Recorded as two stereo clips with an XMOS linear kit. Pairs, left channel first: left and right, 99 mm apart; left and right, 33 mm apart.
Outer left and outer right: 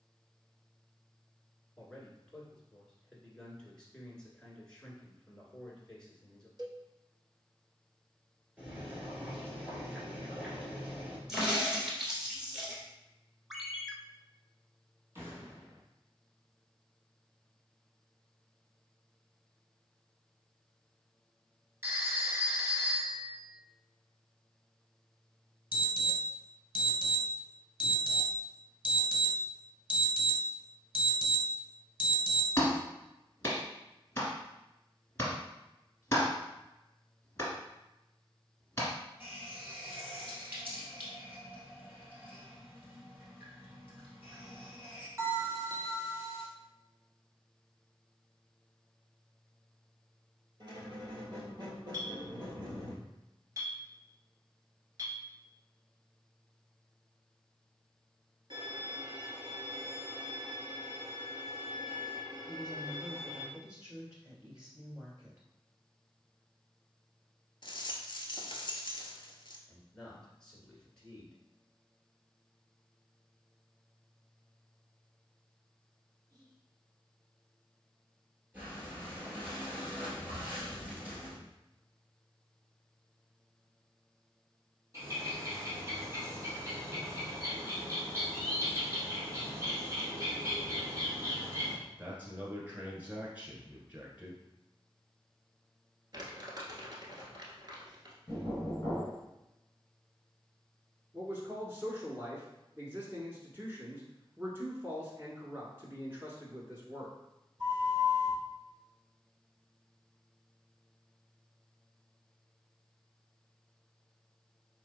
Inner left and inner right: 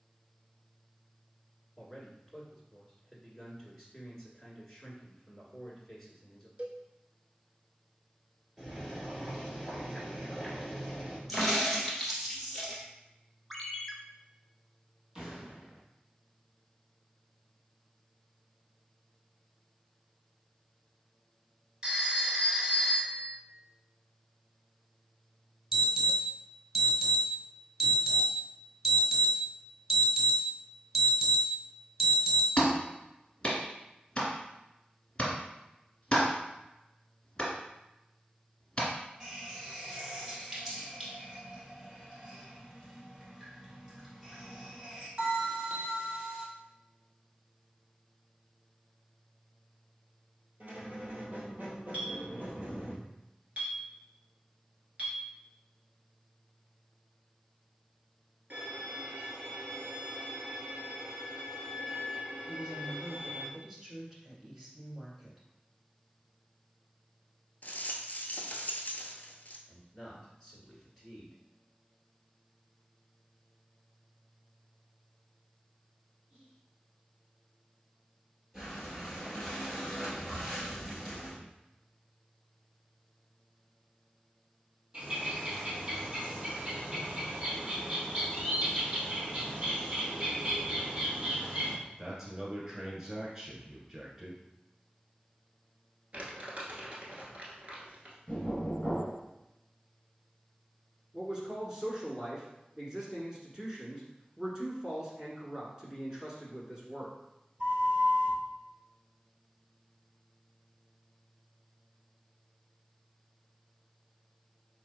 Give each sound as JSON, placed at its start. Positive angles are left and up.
{"t": 1.8, "sound": "a man speaking", "side_deg": 10, "distance_m": 1.4}
{"t": 6.6, "sound": "a cowbell", "side_deg": -40, "distance_m": 0.6}
{"t": 8.6, "sound": "boiling", "side_deg": -15, "distance_m": 1.7}
{"t": 11.3, "sound": "a crack", "side_deg": -5, "distance_m": 1.4}
{"t": 13.5, "sound": "a ringtone", "side_deg": 0, "distance_m": 0.6}
{"t": 15.2, "sound": "an explosion", "side_deg": -25, "distance_m": 1.3}
{"t": 21.8, "sound": "a phone ringing", "side_deg": -25, "distance_m": 0.8}
{"t": 25.7, "sound": "an alarm", "side_deg": -15, "distance_m": 1.6}
{"t": 32.6, "sound": "a clap", "side_deg": 25, "distance_m": 1.4}
{"t": 39.2, "sound": "a running tap", "side_deg": -20, "distance_m": 1.8}
{"t": 45.2, "sound": "a bell", "side_deg": -30, "distance_m": 1.2}
{"t": 50.6, "sound": "a squeak", "side_deg": -45, "distance_m": 1.7}
{"t": 51.9, "sound": "a clink", "side_deg": -40, "distance_m": 1.5}
{"t": 58.5, "sound": "a violin", "side_deg": -50, "distance_m": 1.6}
{"t": 62.5, "sound": "a woman speaking", "side_deg": -15, "distance_m": 1.3}
{"t": 67.6, "sound": "a rattle", "side_deg": 50, "distance_m": 0.6}
{"t": 69.7, "sound": "a man speaking", "side_deg": 10, "distance_m": 1.7}
{"t": 76.3, "sound": "whispering", "side_deg": -40, "distance_m": 1.6}
{"t": 78.5, "sound": "breathing", "side_deg": -15, "distance_m": 1.6}
{"t": 84.9, "sound": "a bird", "side_deg": -30, "distance_m": 1.9}
{"t": 91.9, "sound": "a man speaking", "side_deg": -15, "distance_m": 1.2}
{"t": 96.1, "sound": "crumpling", "side_deg": -40, "distance_m": 1.1}
{"t": 98.3, "sound": "knocking", "side_deg": 25, "distance_m": 1.6}
{"t": 101.1, "sound": "a man speaking", "side_deg": -20, "distance_m": 1.1}
{"t": 107.6, "sound": "a flute", "side_deg": -50, "distance_m": 1.5}